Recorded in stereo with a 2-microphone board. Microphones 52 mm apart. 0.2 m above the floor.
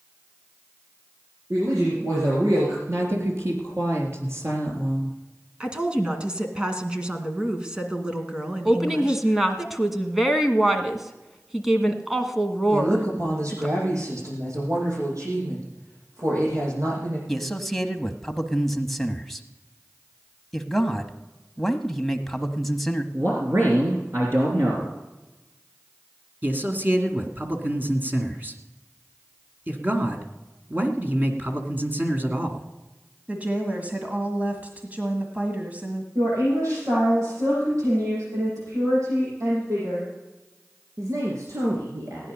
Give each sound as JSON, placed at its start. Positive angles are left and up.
{"t": 1.5, "sound": "a man speaking", "side_deg": -70, "distance_m": 4.0}
{"t": 2.9, "sound": "a woman speaking", "side_deg": -55, "distance_m": 3.5}
{"t": 5.6, "sound": "a woman speaking", "side_deg": -15, "distance_m": 1.9}
{"t": 8.7, "sound": "a woman speaking", "side_deg": -5, "distance_m": 1.6}
{"t": 12.7, "sound": "a woman speaking", "side_deg": -75, "distance_m": 7.0}
{"t": 17.3, "sound": "a man speaking", "side_deg": 5, "distance_m": 1.0}
{"t": 23.1, "sound": "a man speaking", "side_deg": -55, "distance_m": 2.5}
{"t": 26.4, "sound": "a man speaking", "side_deg": -35, "distance_m": 2.0}
{"t": 33.3, "sound": "a woman speaking", "side_deg": -30, "distance_m": 1.6}
{"t": 36.1, "sound": "a woman speaking", "side_deg": -75, "distance_m": 9.0}
{"t": 41.0, "sound": "a woman speaking", "side_deg": -70, "distance_m": 3.0}